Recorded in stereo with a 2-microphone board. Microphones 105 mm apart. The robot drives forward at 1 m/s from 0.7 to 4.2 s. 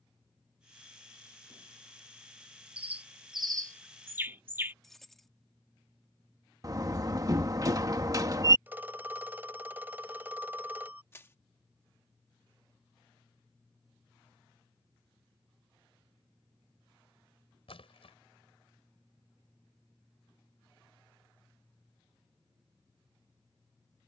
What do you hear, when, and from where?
2.8 s a bird: 65° right (ahead or behind); by 4.7 s 20° right (ahead or behind)
4.8 s keys jangling: centre (ahead or behind)
6.6 s a door slam: 40° right (ahead or behind)
8.7 s a phone ringing: 20° right (ahead or behind)
11.1 s crushing: 25° left (ahead or behind)
17.7 s a splash: 70° left (ahead or behind)